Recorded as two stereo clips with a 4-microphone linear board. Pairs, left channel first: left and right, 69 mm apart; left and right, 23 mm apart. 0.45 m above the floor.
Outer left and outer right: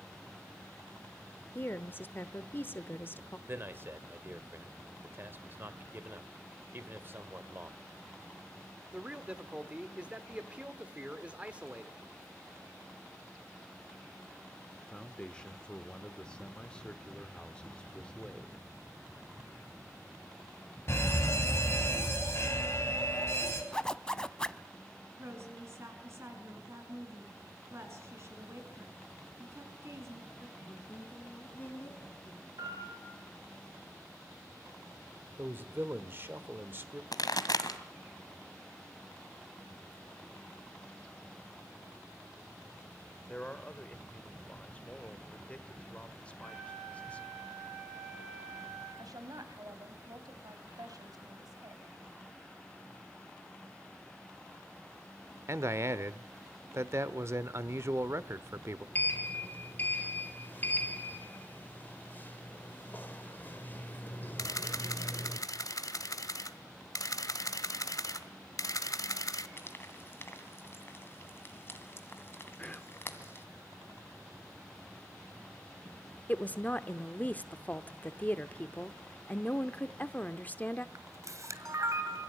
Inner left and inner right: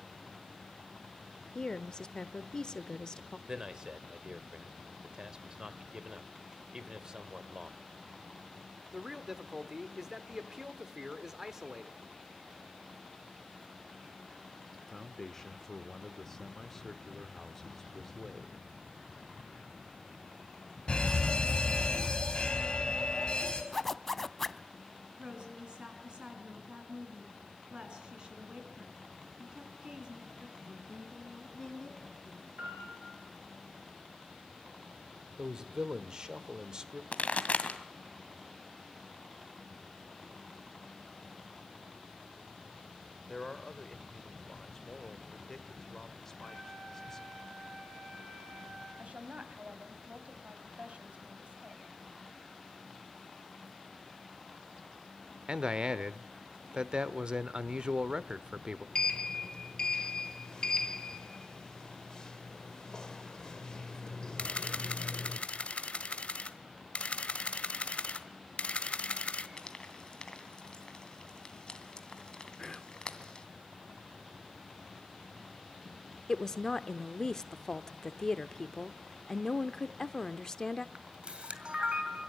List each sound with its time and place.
1.6 s a woman speaking: 35° left (ahead or behind), 1.0 m
3.5 s a man speaking: 35° right (ahead or behind), 1.5 m
8.9 s a man speaking: 20° right (ahead or behind), 1.4 m
14.9 s a man speaking: 15° left (ahead or behind), 1.0 m
20.9 s an alarm: 40° left (ahead or behind), 4.5 m
23.7 s a zipper: 10° left (ahead or behind), 0.6 m
25.2 s a woman speaking: 40° right (ahead or behind), 5.5 m
30.6 s a woman speaking: 30° left (ahead or behind), 3.5 m
32.6 s a piano: 70° right (ahead or behind), 9.5 m
35.4 s a man speaking: 35° right (ahead or behind), 1.6 m
37.1 s a pop: 70° left (ahead or behind), 2 m
43.3 s a man speaking: 20° left (ahead or behind), 1.6 m
46.4 s a flute: 10° right (ahead or behind), 7 m
49.0 s a woman speaking: 70° right (ahead or behind), 3 m
55.5 s a man speaking: 40° right (ahead or behind), 1.0 m
59.0 s a sliding door: 30° left (ahead or behind), 2 m
64.4 s a camera shutter: 60° left (ahead or behind), 1.4 m
69.6 s frying: 35° left (ahead or behind), 2.5 m
72.6 s whispering: 15° left (ahead or behind), 0.8 m
76.3 s a woman speaking: 25° left (ahead or behind), 0.8 m
81.0 s a camera shutter: 50° right (ahead or behind), 2 m